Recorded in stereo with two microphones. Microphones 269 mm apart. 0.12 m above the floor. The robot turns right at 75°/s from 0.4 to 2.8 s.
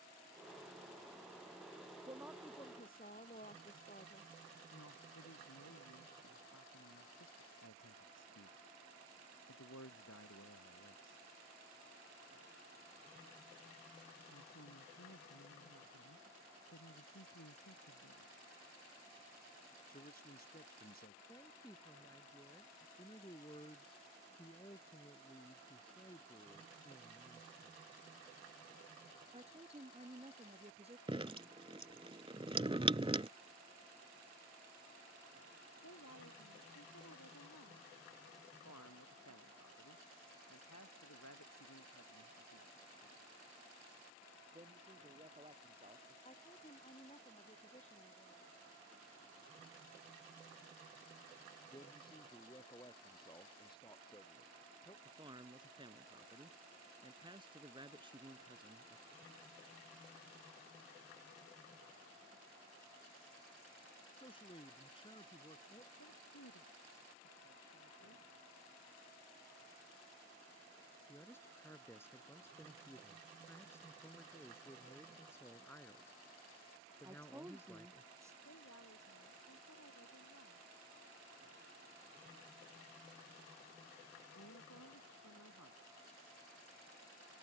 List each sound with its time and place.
2.1 s a woman speaking: 20° right; by 4.3 s 35° left
4.7 s a man speaking: 80° left
7.6 s a man speaking: 70° left (ahead or behind)
14.3 s a woman speaking: 75° left (ahead or behind)
19.9 s a man speaking: 35° left (ahead or behind)
21.3 s a woman speaking: 15° left (ahead or behind)
23.0 s a man speaking: 20° left (ahead or behind)
29.3 s a woman speaking: 25° right (ahead or behind)
31.1 s dripping: 20° right (ahead or behind)
35.8 s a woman speaking: 85° left
38.5 s a man speaking: 80° left
44.5 s a man speaking: 25° right (ahead or behind)
46.2 s a woman speaking: 25° left (ahead or behind)
51.7 s a man speaking: 15° left (ahead or behind)
55.0 s a man speaking: 20° right (ahead or behind)
64.2 s a man speaking: 20° left (ahead or behind)
66.0 s a woman speaking: 80° left
71.1 s a man speaking: 10° left (ahead or behind)
77.0 s a woman speaking: 10° right (ahead or behind)
78.4 s a woman speaking: 70° left (ahead or behind)
84.3 s a woman speaking: 80° left